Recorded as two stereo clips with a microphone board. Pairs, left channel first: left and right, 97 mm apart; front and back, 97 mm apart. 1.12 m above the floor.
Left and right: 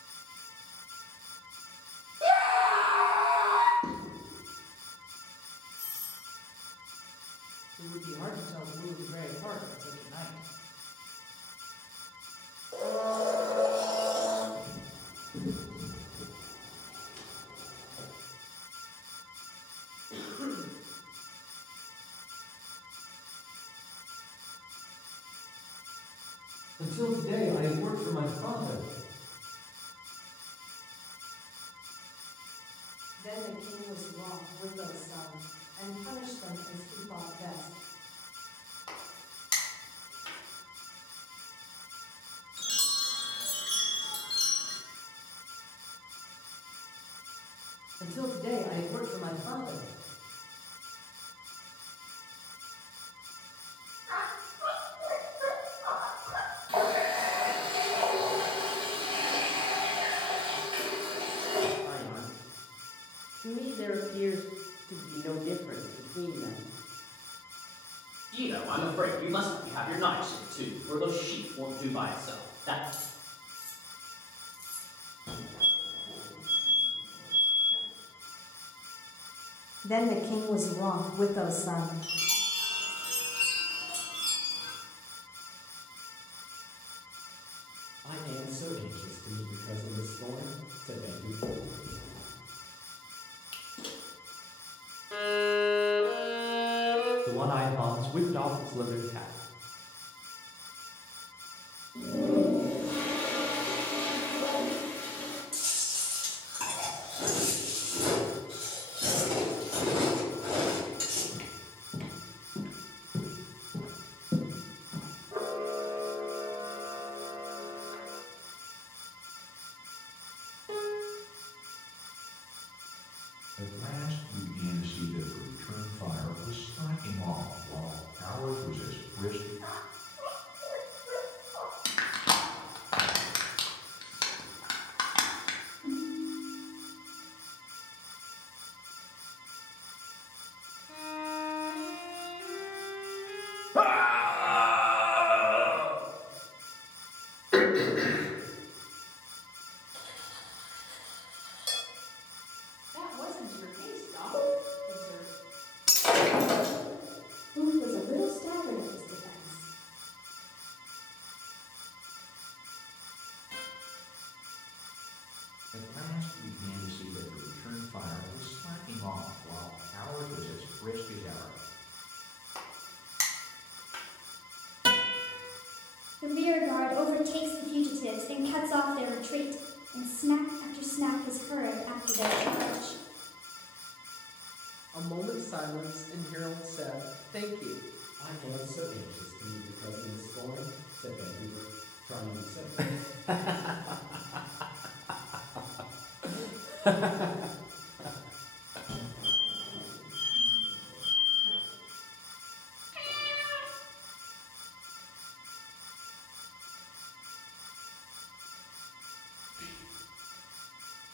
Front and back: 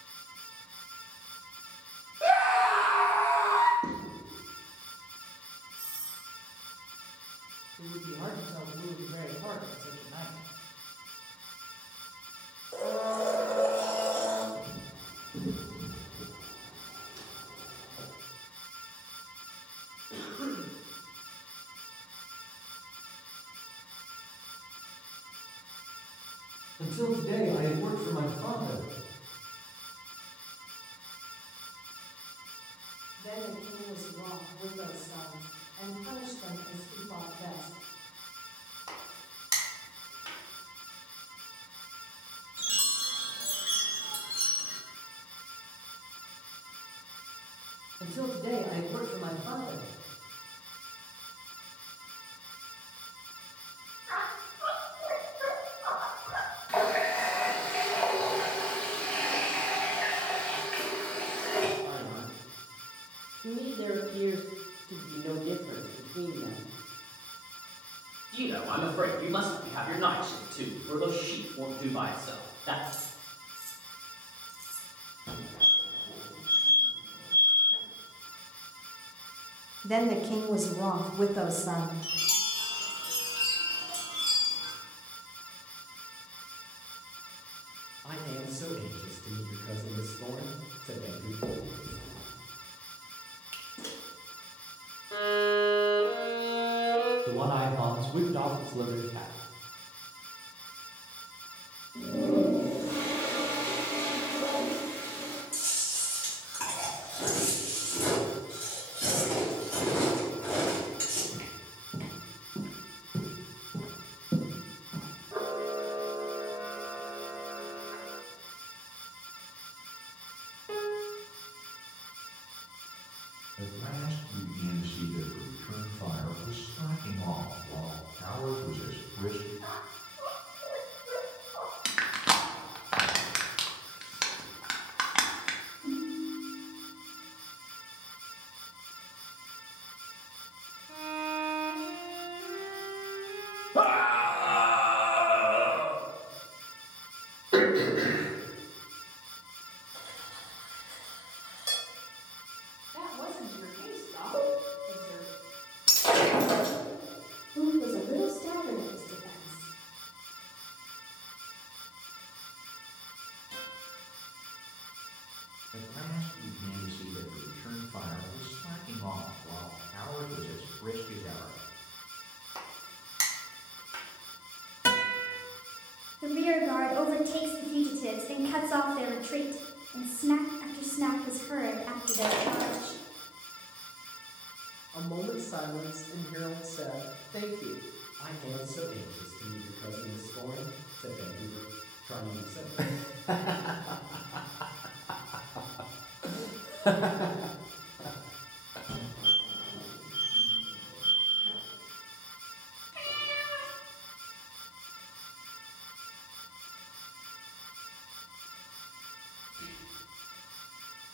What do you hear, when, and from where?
2.2 s a scream: 105° right, 1.1 m; by 3.7 s 45° right, 1.0 m
3.8 s footsteps: 140° right, 1.6 m
5.8 s a doorbell: 120° right, 1.6 m
7.8 s a woman speaking: 140° left, 0.7 m
12.7 s a blender: 60° right, 0.6 m
14.6 s footsteps: 115° right, 1.9 m; by 18.1 s 145° left, 1.6 m
20.1 s a cough: 75° right, 1.9 m
26.8 s a man speaking: 35° right, 1.5 m
33.2 s a woman speaking: 5° left, 1.7 m
38.9 s a crack: 130° left, 1.4 m
42.6 s a chime: 165° left, 0.9 m
48.0 s a man speaking: 150° left, 1.0 m
54.1 s a squeak: 100° right, 1.3 m
56.7 s a running tap: 75° right, 0.6 m
61.9 s a man speaking: 155° left, 0.6 m
68.3 s a man speaking: 140° right, 1.5 m
72.8 s keys jangling: 125° left, 0.6 m
75.3 s a fire alarm: 60° right, 1.5 m
79.8 s a woman speaking: 90° left, 0.6 m
82.0 s a chime: 135° right, 1.4 m
88.0 s a man speaking: 95° right, 0.8 m
91.4 s a finger snap: 115° left, 0.6 m
93.8 s a microwave: 60° left, 0.5 m
95.1 s a violin: 10° right, 0.8 m
97.3 s a man speaking: 160° right, 0.6 m
102.0 s a toilet flushing: 35° left, 0.9 m
105.5 s chewing: 70° right, 1.8 m
111.3 s footsteps: 150° left, 1.3 m; by 115.1 s 60° right, 1.6 m
115.3 s a camera shutter: 120° right, 0.6 m
120.7 s a piano: 65° right, 0.5 m
123.6 s a man speaking: 5° left, 1.8 m
129.6 s a squeak: 5° left, 2 m
131.8 s crushing: 100° left, 0.6 m
135.8 s a ringtone: 60° right, 2 m
140.9 s a violin: 175° right, 0.9 m
143.8 s a scream: 10° left, 0.9 m
147.5 s throat clearing: 170° left, 1.1 m
149.9 s cutlery clinking: 120° right, 1.3 m
152.9 s a woman speaking: 140° right, 0.9 m
154.3 s a piano: 120° left, 0.8 m
155.9 s breaking glass: straight ahead, 1.5 m
157.6 s a woman speaking: 50° left, 1.0 m
163.5 s a guitar: 10° left, 1.9 m
165.7 s a man speaking: 50° left, 0.8 m
172.6 s a crack: 140° right, 0.8 m
174.8 s a guitar: 60° right, 0.9 m
176.2 s a woman speaking: 110° right, 0.8 m
182.1 s breaking glass: 160° right, 0.6 m
184.9 s a woman speaking: 20° right, 0.6 m
188.2 s a man speaking: 95° right, 0.9 m
192.8 s laughter: 35° right, 0.5 m
198.9 s a fire alarm: 125° left, 1.9 m
202.9 s a cat meowing: 25° right, 0.7 m
209.5 s whispering: 10° left, 0.8 m